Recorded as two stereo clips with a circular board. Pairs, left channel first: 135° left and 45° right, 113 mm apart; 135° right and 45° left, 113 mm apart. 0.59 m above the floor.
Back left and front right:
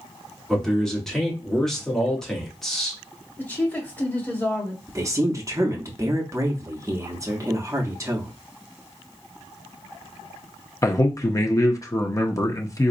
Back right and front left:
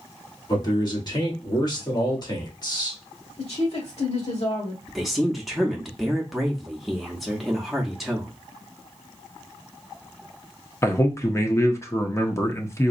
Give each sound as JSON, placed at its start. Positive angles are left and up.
{"t": 0.5, "sound": "a man speaking", "azimuth_deg": -140, "distance_m": 1.2}
{"t": 3.4, "sound": "a woman speaking", "azimuth_deg": -150, "distance_m": 2.0}
{"t": 4.9, "sound": "a woman speaking", "azimuth_deg": -40, "distance_m": 0.7}
{"t": 10.8, "sound": "a man speaking", "azimuth_deg": 175, "distance_m": 0.7}